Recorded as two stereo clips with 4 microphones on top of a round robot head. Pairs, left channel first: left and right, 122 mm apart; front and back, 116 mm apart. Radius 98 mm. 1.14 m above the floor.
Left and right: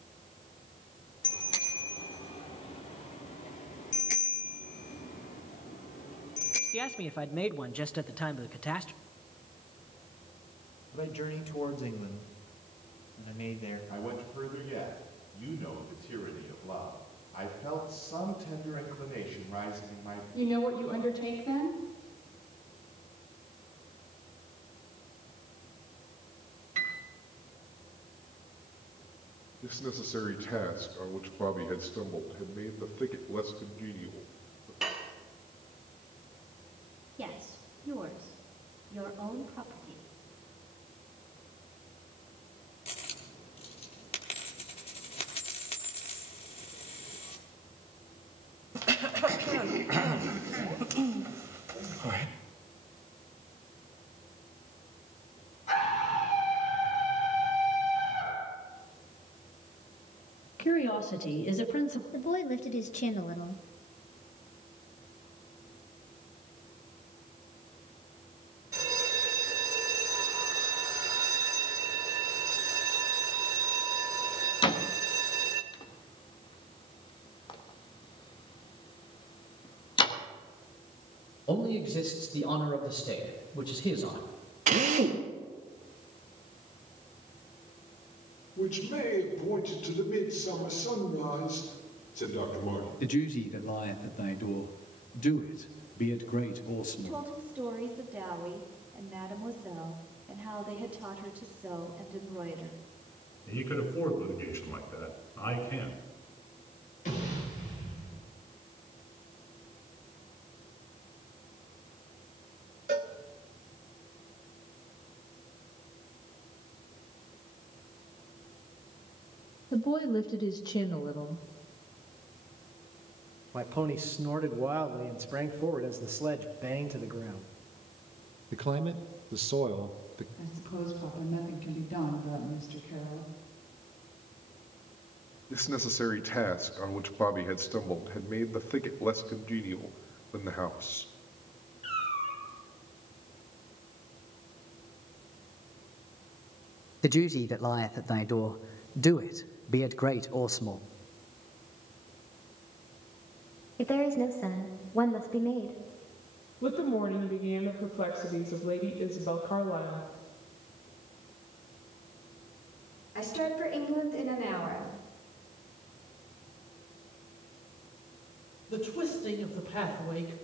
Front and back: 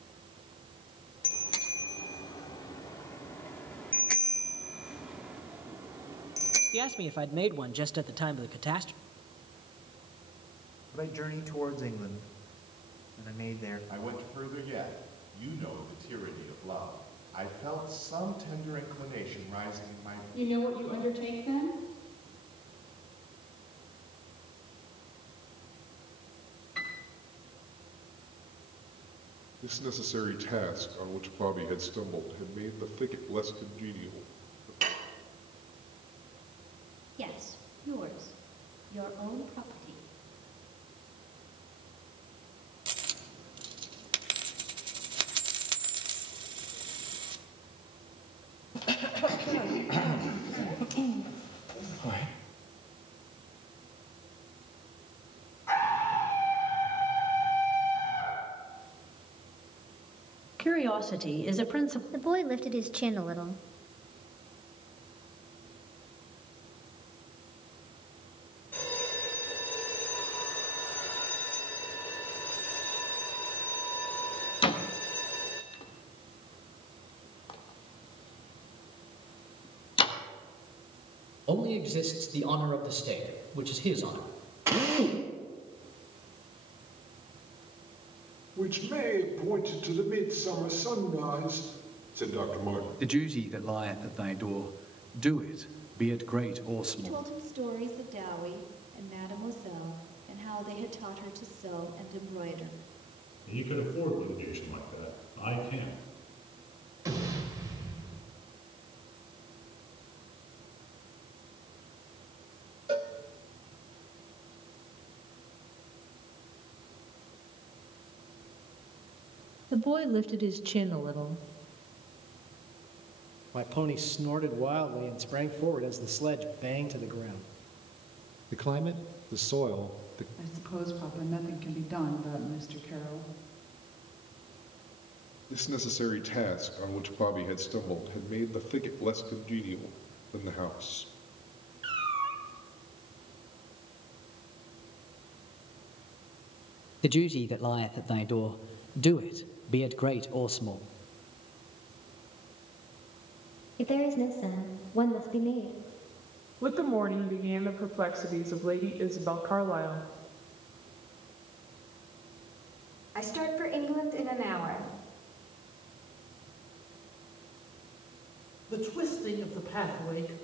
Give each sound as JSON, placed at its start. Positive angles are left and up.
{"t": 1.2, "sound": "a bicycle bell", "azimuth_deg": 40, "distance_m": 2.5}
{"t": 6.7, "sound": "a man speaking", "azimuth_deg": 165, "distance_m": 0.6}
{"t": 10.9, "sound": "a man speaking", "azimuth_deg": 65, "distance_m": 1.9}
{"t": 13.9, "sound": "a man speaking", "azimuth_deg": 140, "distance_m": 5.5}
{"t": 20.3, "sound": "a woman speaking", "azimuth_deg": 35, "distance_m": 3.0}
{"t": 26.8, "sound": "a piano", "azimuth_deg": -85, "distance_m": 2.5}
{"t": 29.6, "sound": "a man speaking", "azimuth_deg": 165, "distance_m": 1.7}
{"t": 34.8, "sound": "dishes clattering", "azimuth_deg": -175, "distance_m": 1.4}
{"t": 37.2, "sound": "a woman speaking", "azimuth_deg": -170, "distance_m": 3.0}
{"t": 42.9, "sound": "a dropped coin", "azimuth_deg": 145, "distance_m": 0.9}
{"t": 48.8, "sound": "throat clearing", "azimuth_deg": -40, "distance_m": 1.0}
{"t": 55.7, "sound": "a scream", "azimuth_deg": 70, "distance_m": 9.0}
{"t": 60.6, "sound": "a woman speaking", "azimuth_deg": 90, "distance_m": 2.0}
{"t": 62.1, "sound": "a woman speaking", "azimuth_deg": 100, "distance_m": 1.1}
{"t": 68.7, "sound": "a bell", "azimuth_deg": -65, "distance_m": 0.8}
{"t": 74.6, "sound": "a door slam", "azimuth_deg": 45, "distance_m": 1.4}
{"t": 81.5, "sound": "a man speaking", "azimuth_deg": 150, "distance_m": 4.0}
{"t": 84.7, "sound": "a drill", "azimuth_deg": -105, "distance_m": 2.0}
{"t": 88.6, "sound": "a man speaking", "azimuth_deg": 110, "distance_m": 4.5}
{"t": 93.0, "sound": "a man speaking", "azimuth_deg": 100, "distance_m": 1.6}
{"t": 97.0, "sound": "a woman speaking", "azimuth_deg": -170, "distance_m": 2.5}
{"t": 103.5, "sound": "a man speaking", "azimuth_deg": 25, "distance_m": 7.0}
{"t": 107.0, "sound": "an explosion", "azimuth_deg": 125, "distance_m": 5.0}
{"t": 112.9, "sound": "a cowbell", "azimuth_deg": -120, "distance_m": 1.1}
{"t": 119.7, "sound": "a woman speaking", "azimuth_deg": 150, "distance_m": 1.2}
{"t": 123.5, "sound": "a man speaking", "azimuth_deg": -160, "distance_m": 1.3}
{"t": 128.5, "sound": "a man speaking", "azimuth_deg": -135, "distance_m": 0.8}
{"t": 130.4, "sound": "a woman speaking", "azimuth_deg": 95, "distance_m": 2.5}
{"t": 135.5, "sound": "a man speaking", "azimuth_deg": 20, "distance_m": 1.5}
{"t": 141.8, "sound": "a cat meowing", "azimuth_deg": 145, "distance_m": 2.0}
{"t": 147.0, "sound": "a man speaking", "azimuth_deg": 30, "distance_m": 0.7}
{"t": 153.8, "sound": "a woman speaking", "azimuth_deg": 20, "distance_m": 1.8}
{"t": 156.6, "sound": "a woman speaking", "azimuth_deg": 120, "distance_m": 1.6}
{"t": 163.2, "sound": "a woman speaking", "azimuth_deg": 115, "distance_m": 4.5}
{"t": 168.7, "sound": "a man speaking", "azimuth_deg": 70, "distance_m": 5.0}